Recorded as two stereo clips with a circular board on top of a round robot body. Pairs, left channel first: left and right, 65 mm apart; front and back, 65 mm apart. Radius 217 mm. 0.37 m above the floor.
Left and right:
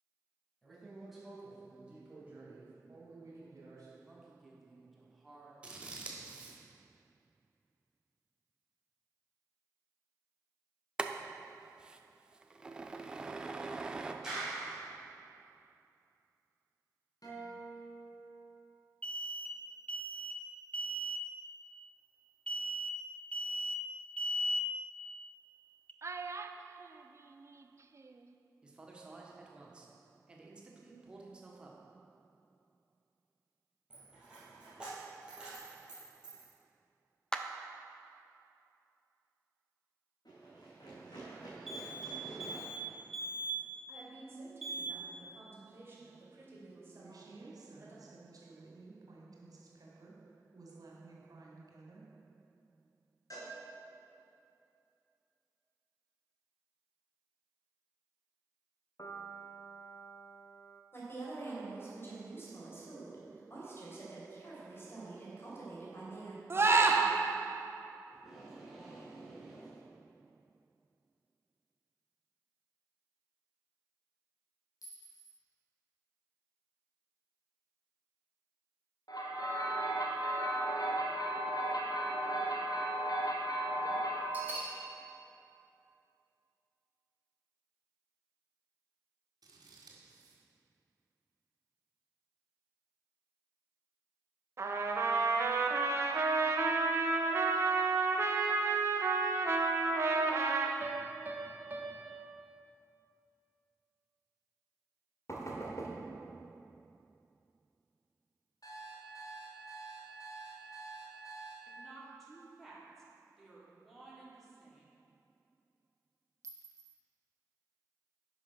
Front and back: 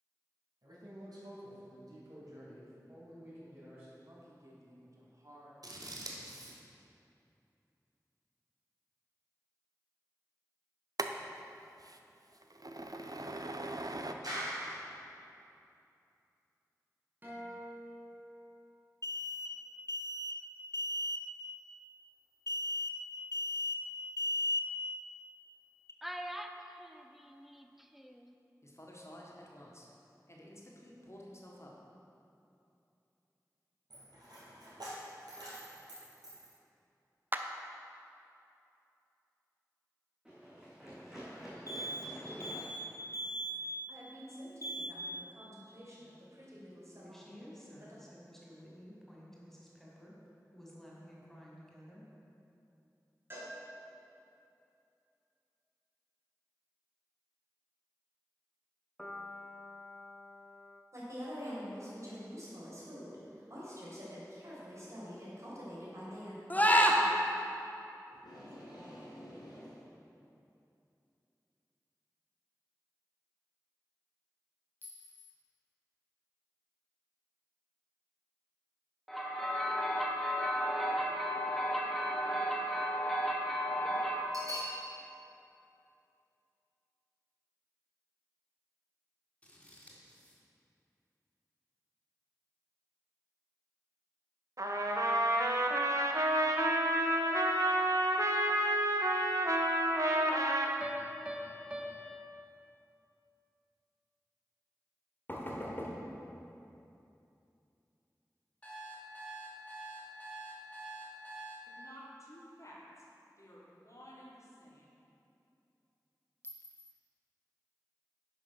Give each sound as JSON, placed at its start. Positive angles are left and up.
{"t": 0.6, "sound": "a man speaking", "azimuth_deg": 175, "distance_m": 3.5}
{"t": 4.0, "sound": "a woman speaking", "azimuth_deg": -175, "distance_m": 1.8}
{"t": 5.6, "sound": "scissors", "azimuth_deg": -160, "distance_m": 1.3}
{"t": 11.0, "sound": "boiling", "azimuth_deg": -165, "distance_m": 0.7}
{"t": 14.2, "sound": "a clap", "azimuth_deg": -170, "distance_m": 3.5}
{"t": 17.2, "sound": "a guitar", "azimuth_deg": 120, "distance_m": 2.5}
{"t": 19.0, "sound": "an alarm", "azimuth_deg": 20, "distance_m": 0.8}
{"t": 26.0, "sound": "a child speaking", "azimuth_deg": -95, "distance_m": 0.9}
{"t": 28.6, "sound": "a man speaking", "azimuth_deg": -20, "distance_m": 1.7}
{"t": 33.9, "sound": "a dropped coin", "azimuth_deg": -165, "distance_m": 3.5}
{"t": 37.3, "sound": "a clap", "azimuth_deg": 160, "distance_m": 0.9}
{"t": 40.2, "sound": "running footsteps", "azimuth_deg": 100, "distance_m": 3.5}
{"t": 41.7, "sound": "an alarm", "azimuth_deg": -5, "distance_m": 1.9}
{"t": 43.9, "sound": "a woman speaking", "azimuth_deg": -140, "distance_m": 3.0}
{"t": 47.0, "sound": "a woman speaking", "azimuth_deg": -85, "distance_m": 2.5}
{"t": 53.3, "sound": "a cowbell", "azimuth_deg": 125, "distance_m": 3.0}
{"t": 59.0, "sound": "a piano", "azimuth_deg": 75, "distance_m": 0.9}
{"t": 60.9, "sound": "a woman speaking", "azimuth_deg": 140, "distance_m": 3.5}
{"t": 66.5, "sound": "a scream", "azimuth_deg": -55, "distance_m": 1.6}
{"t": 68.1, "sound": "tape being pulled", "azimuth_deg": 0, "distance_m": 3.0}
{"t": 74.8, "sound": "a clink", "azimuth_deg": 65, "distance_m": 2.5}
{"t": 79.1, "sound": "a bell", "azimuth_deg": 85, "distance_m": 1.2}
{"t": 84.3, "sound": "a bell", "azimuth_deg": -155, "distance_m": 2.0}
{"t": 89.4, "sound": "scissors", "azimuth_deg": -70, "distance_m": 1.8}
{"t": 94.6, "sound": "a trumpet", "azimuth_deg": -140, "distance_m": 0.6}
{"t": 100.8, "sound": "a piano", "azimuth_deg": -120, "distance_m": 1.5}
{"t": 105.3, "sound": "knocking", "azimuth_deg": 55, "distance_m": 1.6}
{"t": 108.6, "sound": "an alarm clock", "azimuth_deg": 70, "distance_m": 1.8}
{"t": 111.7, "sound": "a woman speaking", "azimuth_deg": 0, "distance_m": 2.0}
{"t": 116.4, "sound": "a clink", "azimuth_deg": -50, "distance_m": 1.3}